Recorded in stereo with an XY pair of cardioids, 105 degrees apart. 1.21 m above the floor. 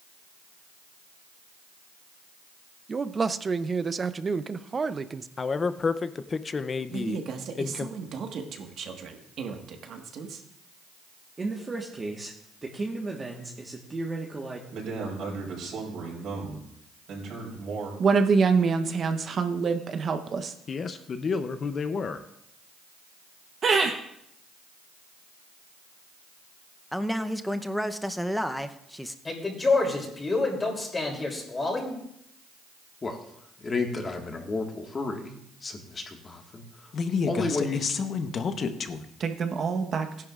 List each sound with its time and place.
2.9 s a man speaking: 30° right, 0.6 m
5.4 s a man speaking: 35° left, 0.6 m
6.9 s a woman speaking: 60° right, 1.6 m
11.4 s a man speaking: 25° right, 1.4 m
14.7 s a man speaking: 65° right, 5 m
18.0 s a woman speaking: 45° right, 0.9 m
20.7 s a man speaking: 45° left, 0.6 m
23.6 s laughter: 50° right, 0.9 m
26.9 s a man speaking: straight ahead, 0.7 m
29.2 s a man speaking: 25° left, 3 m
33.0 s a man speaking: 30° left, 1.6 m
36.9 s a woman speaking: 50° left, 1.0 m
39.2 s a man speaking: 45° right, 1.1 m